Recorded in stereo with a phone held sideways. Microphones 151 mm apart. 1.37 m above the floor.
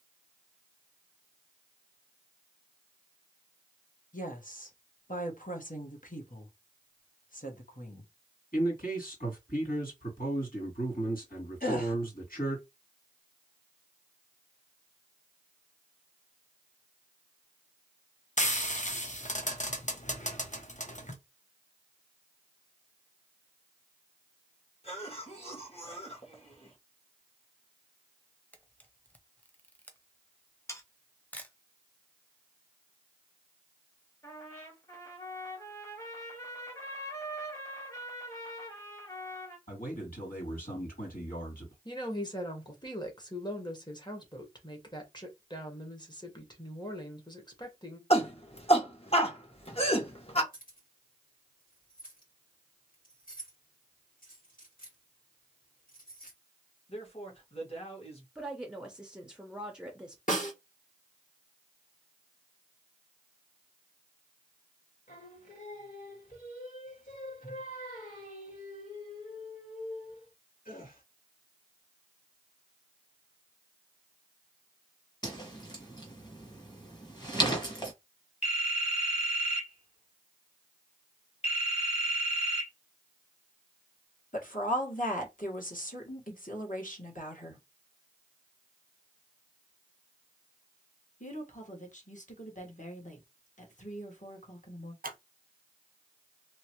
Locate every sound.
4.1 s a woman speaking: 70° left (ahead or behind), 1.2 m
8.5 s a man speaking: 80° left, 3 m
11.6 s a gasp: 85° left, 2.5 m
18.4 s frying: 60° left (ahead or behind), 0.8 m
24.8 s a cough: 45° left (ahead or behind), 1.8 m
28.5 s a camera shutter: 10° left (ahead or behind), 0.7 m
30.7 s sawing: 20° left (ahead or behind), 0.8 m
34.2 s a trumpet: 20° left (ahead or behind), 2 m
39.7 s a man speaking: 80° left, 3 m
41.9 s a woman speaking: 30° left (ahead or behind), 1.3 m
48.1 s a shout: 45° left (ahead or behind), 1.5 m
50.5 s keys jangling: 80° left, 2 m
56.9 s a man speaking: 45° left (ahead or behind), 1.8 m
58.4 s a woman speaking: 5° right (ahead or behind), 0.7 m
60.3 s a snare drum: 65° left (ahead or behind), 1.7 m
65.1 s singing: 65° left (ahead or behind), 2.5 m
70.7 s a gasp: 85° left, 2.5 m
75.2 s a whoosh: 30° left (ahead or behind), 1.3 m
78.4 s a phone ringing: 45° left (ahead or behind), 2 m
84.3 s a woman speaking: 70° left (ahead or behind), 1.6 m
91.2 s a woman speaking: 60° left (ahead or behind), 1.4 m
95.0 s scissors: 85° right, 0.8 m